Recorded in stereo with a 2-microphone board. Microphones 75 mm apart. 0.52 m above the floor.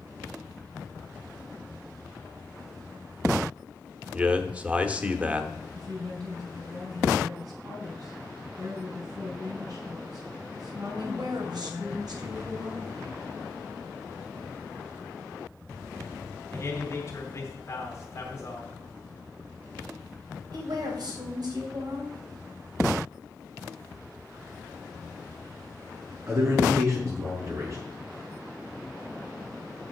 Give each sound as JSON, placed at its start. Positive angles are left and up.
{"t": 4.1, "sound": "a man speaking", "side_deg": -20, "distance_m": 1.1}
{"t": 5.7, "sound": "a woman speaking", "side_deg": -55, "distance_m": 7.0}
{"t": 11.0, "sound": "a woman speaking", "side_deg": -65, "distance_m": 2.5}
{"t": 16.5, "sound": "a man speaking", "side_deg": 30, "distance_m": 3.5}
{"t": 20.5, "sound": "a woman speaking", "side_deg": -65, "distance_m": 3.5}
{"t": 26.3, "sound": "a man speaking", "side_deg": -45, "distance_m": 6.5}